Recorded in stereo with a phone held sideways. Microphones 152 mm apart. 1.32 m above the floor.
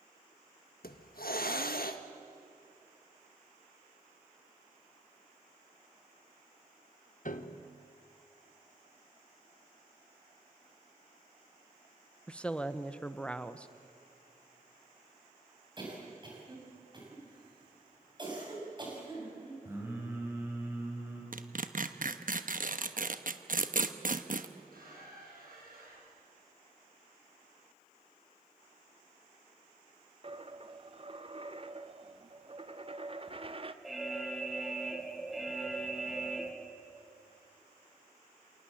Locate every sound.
0.8 s a hiss: 75° left (ahead or behind), 1.3 m
7.2 s a piano: 60° left (ahead or behind), 1.0 m
12.3 s a woman speaking: 10° left (ahead or behind), 1.0 m
15.8 s a cough: 30° right (ahead or behind), 8 m
19.6 s singing: 15° right (ahead or behind), 5 m
21.3 s tearing paper: 65° right (ahead or behind), 1.0 m
24.6 s a squeak: 80° right, 7.5 m
30.2 s a dropped coin: 35° right (ahead or behind), 0.9 m
33.8 s an alarm: centre (ahead or behind), 2.5 m